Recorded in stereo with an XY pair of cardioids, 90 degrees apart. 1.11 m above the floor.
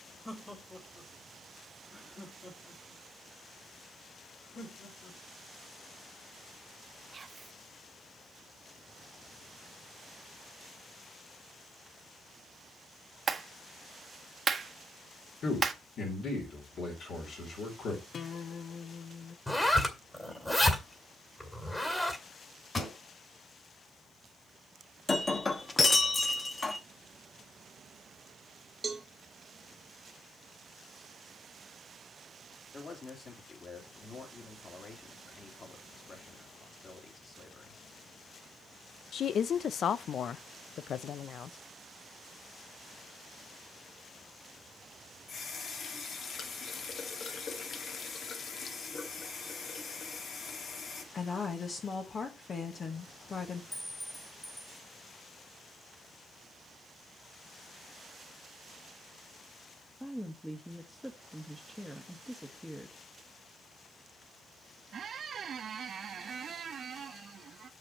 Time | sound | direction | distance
0.2 | laughter | 10° left | 1.9 m
7.1 | whispering | 40° right | 0.5 m
13.3 | a clap | 40° right | 1.3 m
15.4 | a man speaking | 65° left | 3.5 m
18.1 | a guitar | 55° left | 0.6 m
19.5 | a zipper | 15° left | 2 m
22.7 | a pop | 35° left | 3 m
25.1 | breaking glass | 30° left | 1.1 m
28.8 | a cowbell | 35° right | 1.1 m
32.7 | a man speaking | 40° left | 2.5 m
39.1 | a woman speaking | 65° left | 0.6 m
45.3 | a running tap | 60° left | 1.8 m
51.1 | a woman speaking | 50° left | 1.4 m
53.7 | a clink | 15° left | 1.7 m
60.0 | a woman speaking | 5° left | 1.4 m
64.9 | a squeak | 55° right | 0.7 m